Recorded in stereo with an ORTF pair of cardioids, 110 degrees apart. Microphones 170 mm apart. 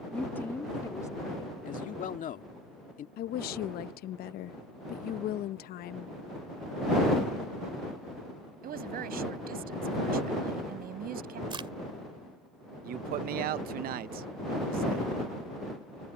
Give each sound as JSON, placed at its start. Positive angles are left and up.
{"t": 0.1, "sound": "a woman speaking", "azimuth_deg": 10}
{"t": 1.6, "sound": "a man speaking", "azimuth_deg": 50}
{"t": 3.2, "sound": "a woman speaking", "azimuth_deg": 65}
{"t": 8.6, "sound": "a woman speaking", "azimuth_deg": -60}
{"t": 11.5, "sound": "a crack", "azimuth_deg": -30}
{"t": 12.8, "sound": "a man speaking", "azimuth_deg": -65}